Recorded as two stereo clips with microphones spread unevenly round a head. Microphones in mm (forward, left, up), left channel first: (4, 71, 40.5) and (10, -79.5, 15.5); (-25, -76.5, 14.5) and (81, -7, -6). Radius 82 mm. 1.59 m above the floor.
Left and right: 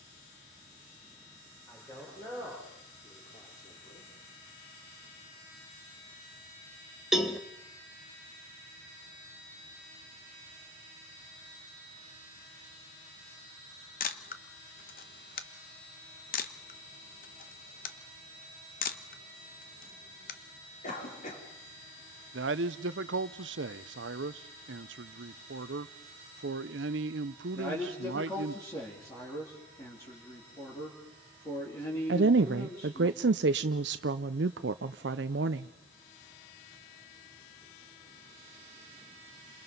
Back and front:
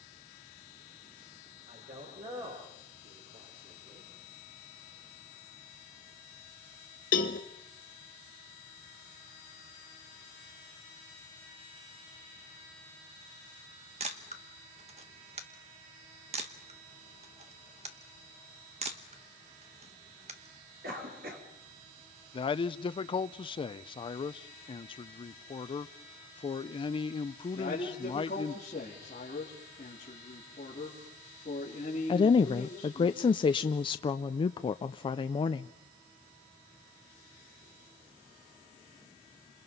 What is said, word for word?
I don't know, he replied simply. That is difficult to say, Cyrus, answered the reporter, for any imprudence might... In- to say, Cyrus, answered the reporter, for any... At any rate, a great sensation was sprung on Newport on Friday morning.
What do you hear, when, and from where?
1.7 s a man speaking: 15° left, 7.5 m; by 4.1 s 25° left, 4.5 m
7.1 s a cowbell: 175° right, 1.1 m
14.0 s a camera shutter: 85° left, 1.1 m
20.8 s a cough: 50° left, 5 m
22.3 s a man speaking: 100° right, 0.8 m
27.6 s a man speaking: 165° left, 4 m
32.1 s a woman speaking: 105° right, 0.6 m